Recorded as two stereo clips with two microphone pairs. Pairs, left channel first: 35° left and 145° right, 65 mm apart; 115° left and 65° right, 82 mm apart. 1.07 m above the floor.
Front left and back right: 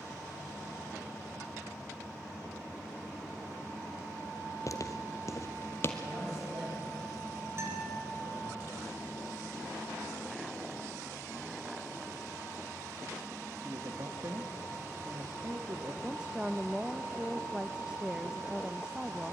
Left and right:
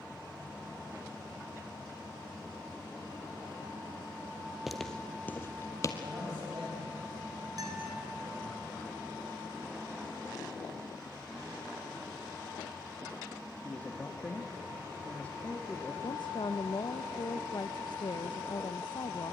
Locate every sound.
4.7 s footsteps: 20° left, 1.8 m; by 5.9 s 80° left, 2.0 m
6.0 s a man speaking: 105° right, 7 m
7.6 s a guitar: 105° right, 5 m
13.6 s a man speaking: 175° right, 1.5 m
16.0 s a woman speaking: 140° left, 0.7 m